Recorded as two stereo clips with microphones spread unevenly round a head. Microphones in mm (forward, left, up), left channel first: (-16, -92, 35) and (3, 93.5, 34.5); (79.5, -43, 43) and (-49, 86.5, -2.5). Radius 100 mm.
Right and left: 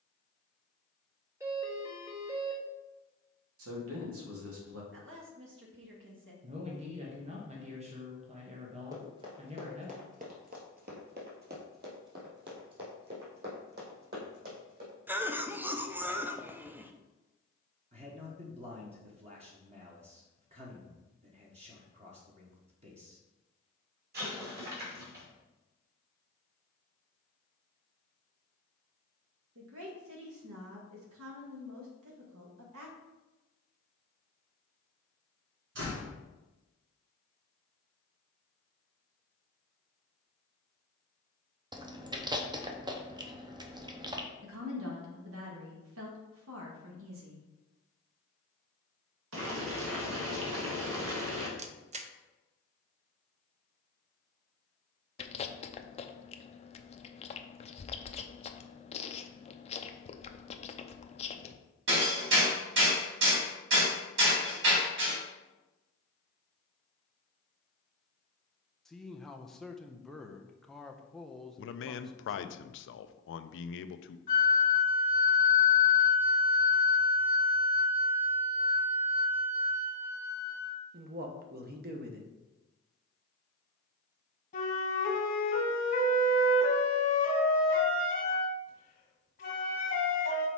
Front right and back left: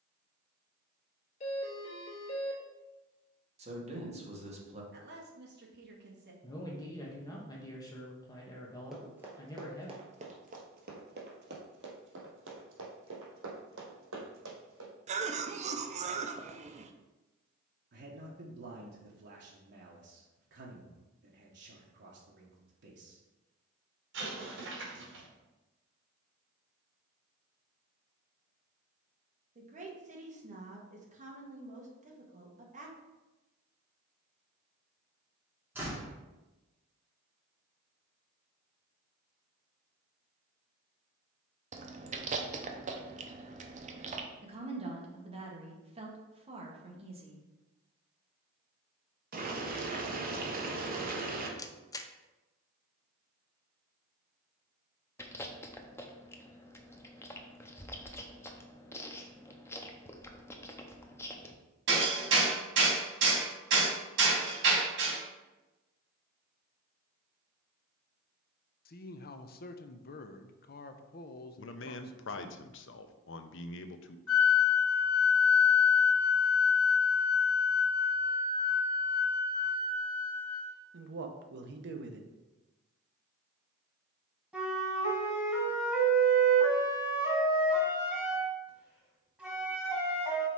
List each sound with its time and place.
1.4 s a doorbell: 10° left, 3 m
3.6 s a man speaking: 80° left, 1.9 m
4.9 s a woman speaking: 110° left, 1.7 m
6.4 s a man speaking: 25° left, 1.1 m
8.9 s running footsteps: 25° left, 1.4 m; by 14.9 s 125° left, 4 m
15.1 s a cough: 160° left, 0.6 m
17.9 s a man speaking: 140° left, 1.1 m
24.1 s an explosion: 125° left, 2.5 m
29.6 s a woman speaking: 85° left, 1.8 m
35.8 s a door slam: 55° left, 2.5 m
41.7 s chewing: 145° left, 0.8 m
44.4 s a woman speaking: 80° left, 1.8 m
49.3 s boiling: 95° left, 1.3 m
51.6 s a camera shutter: 35° left, 0.6 m
55.2 s chewing: 130° right, 0.6 m
61.9 s hammering: 110° left, 3.5 m
68.8 s a man speaking: 10° right, 0.6 m
71.6 s a man speaking: 80° right, 0.5 m
74.3 s a flute: 45° right, 1.5 m
80.9 s a man speaking: 125° left, 1.0 m
84.5 s a flute: 125° right, 1.4 m